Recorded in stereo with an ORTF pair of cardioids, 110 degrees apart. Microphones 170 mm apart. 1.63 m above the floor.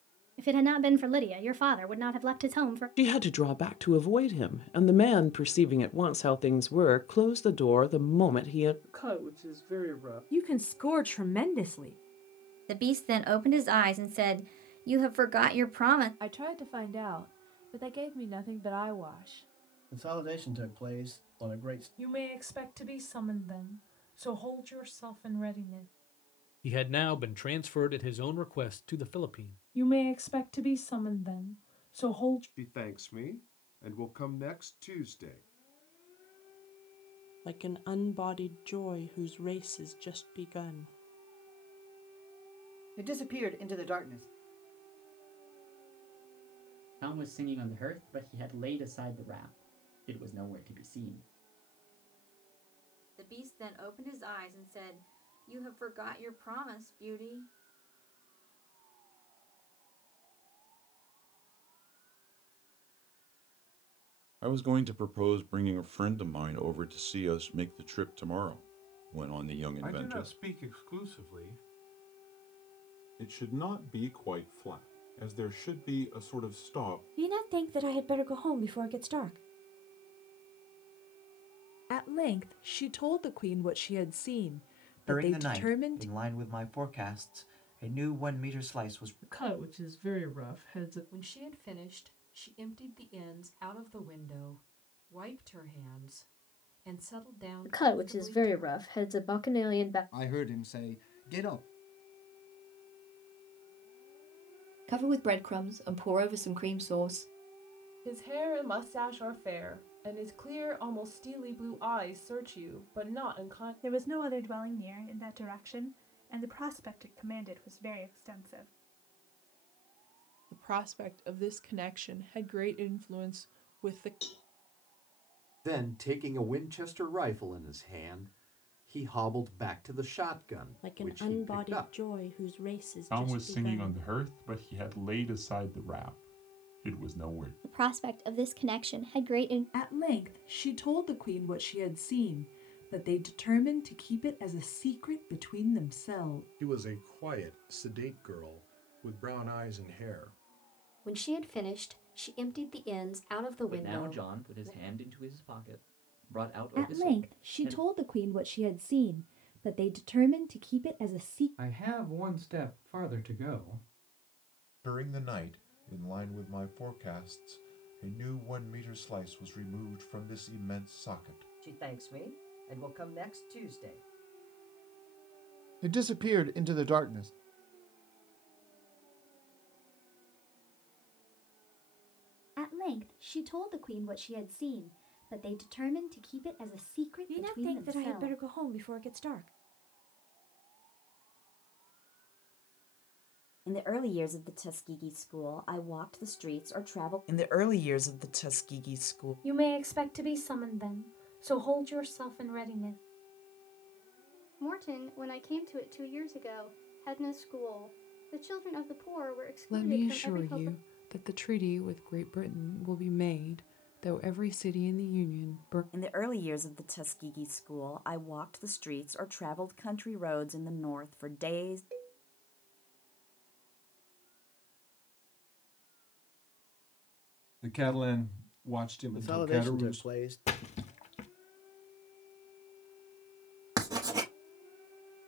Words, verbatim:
If it had not been for Lydia, your father would not have left his home for— She had to draw back to avoid him, and the man, perceiving at once how things were, closed the door the moment he had— Cut, which is very rough. You can score tremendously. The beast then opened his eyes and said, You have forgot your promise. I tried to find out, but they gave me nothing but eyewash. Consolidation took place on a great— You may expect to be summoned then, so hold yourself in readiness. He had now been transferred at his own request to the Philippines. You may expect to be summoned then, so hold— He thanks me, and will come next Tuesday. Like an unbodied joy whose race is just begun. It disappeared into the darkness. Tom was singing on the hearth, but he had laid aside the raft. It was nowhere to be seen. The beast then opened his eyes and said, You have forgot your promise, Beauty. I was going to propose bringing a friend of mine over to see us make the trip tomorrow, went on the young inventor. I do not speak exclusively. It should not be quite flat, as there should be a sort of stop. Do you not think that I had better go home before it gets dark? At length, she told the queen what she had seen. During the determined... night, in line with my forecasts, a new one-meter slice was... The cut, which is very rough, heads up. When she had finished, she emptied the ends out of the window, wiped her hands, and settled down... The cut, which is very rough, heads a bacchanalian back... I heard him say, Get up. Cover with breadcrumbs and pour over some cream sauce. His hair and mustache are fair, and his clear, almost steely blue eyes search you, but not uncon... There was no other dwelling near in that direction, and the prospect it commanded was very extensive. The prospect of this connection had great influence with the... Then, taking a Winchester rifle in his hand, he hobbled back to the shotgun, like an unbodied joy whose race is Tom was singing on the hearth, but he had laid aside the raft. It was nowhere. The prospect of this connection had great in... At length, she told the queen what she had seen, but they determined to keep it as a secret between themselves. She was a quiet, sedate girl with brown eyes and hair. When she had finished, she emptied the ends out of the but window. Now John put his hand into his pocket, brought out... At length, she and... told the queen what she had seen, but they determined to keep it as a secret. I have one step farther to go. During the night, in line with my forecasts, a new one-meter slice was removed from this immense socket. She thanks me, and will come next Tuesday. It disappeared into the darkness. At length, she told the queen what she had seen, but they determined to keep it as a secret between themselves. Do you not think that I had better go home before it gets dark? In the early years of the Tuskegee School, I walked the streets or traveled... In the early years of the Tuskegee School... You may expect to be summoned then, so hold yourself in readiness. Morton, when I came to it two years ago, had no school. The children of the poor were excluded from every... Let me assure you that the treaty with Great Britain will be made, though every city in the Union... In the early years of the Tuskegee School, I walked the streets or traveled country roads in the north for days... The Catalan watched him until Cataroo took place.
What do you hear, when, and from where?
0.4 s a woman speaking: 50° right, 0.6 m
3.0 s a woman speaking: 40° left, 0.5 m
8.8 s a woman speaking: 20° right, 1.4 m
10.3 s a woman speaking: 10° left, 0.6 m
12.7 s a woman speaking: 60° right, 0.7 m
16.2 s a woman speaking: 25° right, 1.1 m
19.9 s a man speaking: 30° right, 1.7 m
22.0 s a woman speaking: 15° right, 1.9 m
26.6 s a man speaking: 55° left, 0.6 m
29.8 s a woman speaking: 40° left, 1.3 m
32.6 s a man speaking: 60° left, 1.1 m
37.5 s a woman speaking: 35° left, 0.6 m
43.0 s a man speaking: 10° right, 1.5 m
47.0 s a man speaking: 70° right, 1.3 m
53.2 s a woman speaking: 20° right, 1.7 m
64.4 s a man speaking: 40° right, 0.6 m
69.8 s a man speaking: 10° right, 1.8 m
73.2 s a man speaking: 20° left, 1.2 m
77.2 s a woman speaking: 30° right, 0.9 m
81.9 s a woman speaking: 65° left, 0.6 m
85.1 s a man speaking: 10° right, 1.8 m
89.2 s a woman speaking: 10° right, 2 m
91.1 s a woman speaking: 20° right, 1.9 m
97.7 s a woman speaking: 25° left, 0.9 m
100.1 s a man speaking: 70° left, 0.9 m
104.9 s a woman speaking: 40° right, 1.3 m
108.0 s a woman speaking: 20° right, 1.9 m
113.8 s a woman speaking: 20° right, 1.3 m
120.5 s a woman speaking: 55° right, 0.7 m
124.2 s a cowbell: 40° left, 1.3 m
125.7 s a man speaking: 20° right, 1.6 m
130.8 s a woman speaking: 50° left, 0.5 m
133.1 s a man speaking: 15° right, 2.0 m
137.6 s a woman speaking: 35° right, 0.6 m
139.7 s a woman speaking: 60° left, 1.1 m
146.6 s a man speaking: 65° right, 0.9 m
151.1 s a woman speaking: 5° left, 1.3 m
153.7 s a man speaking: 65° right, 1.0 m
156.8 s a woman speaking: 50° right, 0.6 m
161.6 s a man speaking: 60° right, 1.3 m
164.8 s a man speaking: 25° left, 1.3 m
171.6 s a man speaking: 25° right, 1.7 m
175.8 s a man speaking: 30° right, 0.6 m
182.6 s a woman speaking: 5° right, 1.8 m
187.3 s a woman speaking: 65° right, 0.8 m
193.7 s a woman speaking: 25° left, 0.7 m
197.3 s a woman speaking: 65° left, 0.7 m
199.4 s a woman speaking: 15° right, 1.8 m
204.6 s a woman speaking: 15° left, 1.3 m
209.7 s a woman speaking: 55° left, 0.6 m
215.9 s a woman speaking: 10° left, 0.7 m
221.9 s a cowbell: 10° right, 1.9 m
227.6 s a man speaking: straight ahead, 1.7 m
229.2 s a man speaking: 55° left, 0.6 m
230.5 s a splash: 40° left, 0.7 m
233.8 s writing: 20° right, 1.2 m